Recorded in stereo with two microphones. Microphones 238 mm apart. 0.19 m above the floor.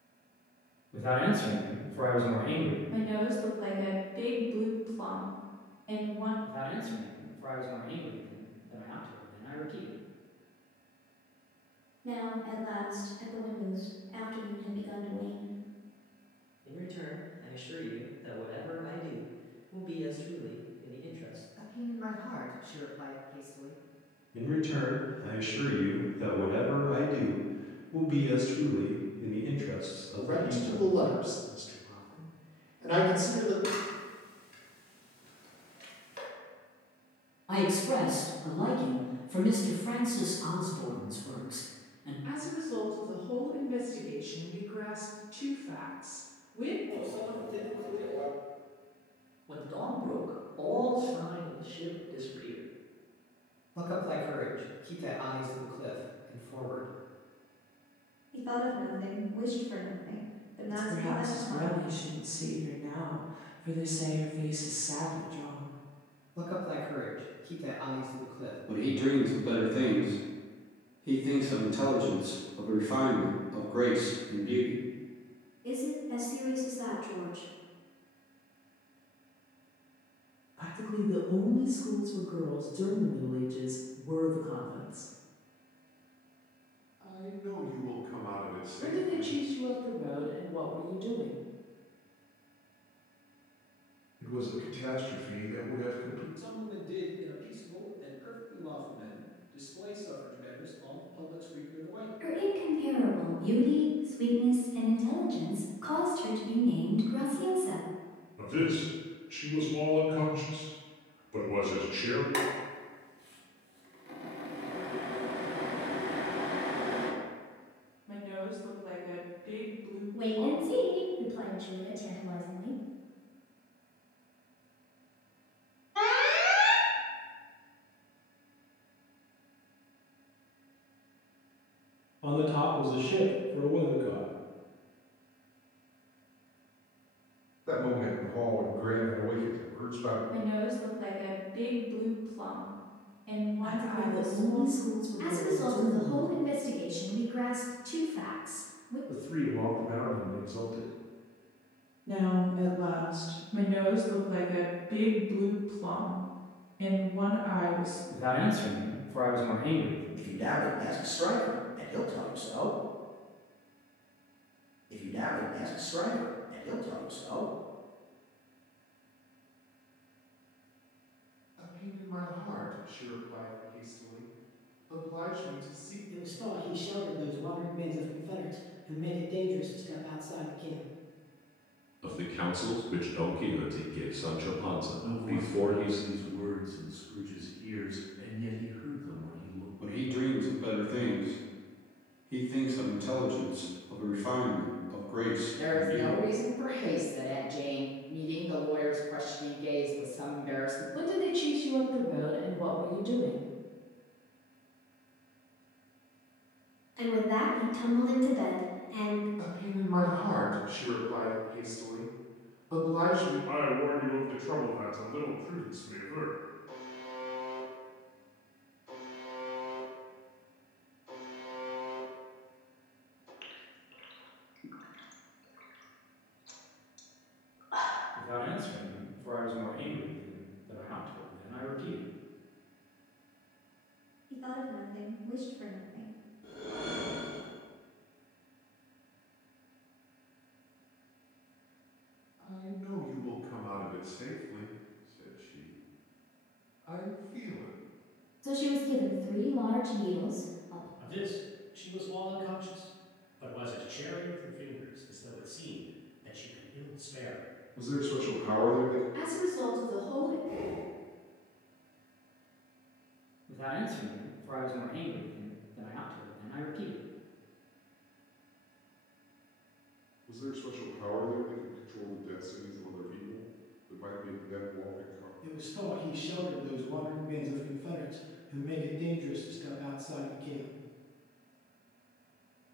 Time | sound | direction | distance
0.9 | a man speaking | 15° left (ahead or behind) | 1.6 m
2.9 | a woman speaking | 15° left (ahead or behind) | 1.0 m
6.4 | a man speaking | 25° left (ahead or behind) | 1.2 m
12.0 | a woman speaking | 30° right (ahead or behind) | 1.6 m
16.6 | a man speaking | 20° left (ahead or behind) | 1.3 m
21.6 | a man speaking | 40° left (ahead or behind) | 1.4 m
24.3 | a man speaking | 25° left (ahead or behind) | 1.7 m
30.2 | a man speaking | 30° right (ahead or behind) | 1.3 m
33.6 | a camera shutter | 40° right (ahead or behind) | 0.6 m
37.5 | a man speaking | 20° left (ahead or behind) | 1.1 m
42.2 | a woman speaking | 15° left (ahead or behind) | 1.5 m
46.9 | a microwave | 10° right (ahead or behind) | 1.3 m
49.5 | a man speaking | 20° right (ahead or behind) | 1.1 m
53.8 | a man speaking | 10° left (ahead or behind) | 1.2 m
58.3 | a woman speaking | 10° right (ahead or behind) | 1.1 m
60.7 | a woman speaking | 10° right (ahead or behind) | 1.1 m
66.3 | a man speaking | 20° right (ahead or behind) | 1.6 m
68.7 | a man speaking | 15° left (ahead or behind) | 1.0 m
75.6 | a woman speaking | 25° right (ahead or behind) | 1.2 m
80.6 | a woman speaking | 10° right (ahead or behind) | 1.8 m
87.0 | a man speaking | 20° right (ahead or behind) | 1.1 m
88.8 | a woman speaking | 25° right (ahead or behind) | 1.5 m
94.2 | a man speaking | 5° right (ahead or behind) | 1.9 m
96.4 | a man speaking | 15° right (ahead or behind) | 1.2 m
102.2 | a woman speaking | centre (ahead or behind) | 1.8 m
108.4 | a man speaking | 35° right (ahead or behind) | 1.4 m
112.3 | boiling | 45° right (ahead or behind) | 0.5 m
118.1 | a woman speaking | 5° right (ahead or behind) | 1.2 m
120.1 | a woman speaking | 15° left (ahead or behind) | 1.9 m
126.0 | an alarm | centre (ahead or behind) | 0.9 m
132.2 | a man speaking | 40° left (ahead or behind) | 1.4 m
137.7 | a man speaking | 10° left (ahead or behind) | 1.9 m
140.3 | a woman speaking | 5° left (ahead or behind) | 1.2 m
143.6 | a woman speaking | 20° left (ahead or behind) | 1.1 m
145.2 | a woman speaking | 10° right (ahead or behind) | 1.8 m
149.1 | a man speaking | 20° left (ahead or behind) | 1.8 m
152.1 | a woman speaking | 20° right (ahead or behind) | 1.4 m
153.5 | a woman speaking | 15° right (ahead or behind) | 1.8 m
158.1 | a man speaking | 15° left (ahead or behind) | 1.1 m
160.2 | a man speaking | 20° left (ahead or behind) | 1.2 m
164.9 | a man speaking | 20° right (ahead or behind) | 1.3 m
171.6 | a man speaking | 25° left (ahead or behind) | 1.7 m
176.1 | a man speaking | 20° right (ahead or behind) | 1.2 m
182.0 | a man speaking | 50° right (ahead or behind) | 1.5 m
185.0 | a man speaking | 15° right (ahead or behind) | 1.2 m
189.8 | a man speaking | 10° right (ahead or behind) | 1.0 m
195.6 | a woman speaking | 20° left (ahead or behind) | 2.0 m
200.9 | a woman speaking | 15° left (ahead or behind) | 1.6 m
207.0 | a woman speaking | 15° right (ahead or behind) | 1.0 m
209.4 | a man speaking | 10° right (ahead or behind) | 1.3 m
213.4 | a man speaking | 25° right (ahead or behind) | 1.5 m
216.7 | a buzzer | 5° left (ahead or behind) | 1.8 m
223.4 | a gasp | 45° left (ahead or behind) | 0.6 m
228.2 | a man speaking | 25° right (ahead or behind) | 1.2 m
234.3 | a woman speaking | 35° right (ahead or behind) | 1.4 m
236.4 | a whoosh | 45° left (ahead or behind) | 0.9 m
242.4 | a man speaking | 15° left (ahead or behind) | 1.7 m
248.4 | a woman speaking | 10° left (ahead or behind) | 1.2 m
251.0 | a man speaking | 25° left (ahead or behind) | 1.7 m
257.8 | a man speaking | 10° left (ahead or behind) | 1.9 m
259.1 | a woman speaking | 20° right (ahead or behind) | 1.4 m
260.5 | breathing | 40° left (ahead or behind) | 1.0 m
263.5 | a man speaking | 25° left (ahead or behind) | 1.2 m
270.3 | a man speaking | centre (ahead or behind) | 1.8 m
275.4 | a man speaking | 20° right (ahead or behind) | 1.7 m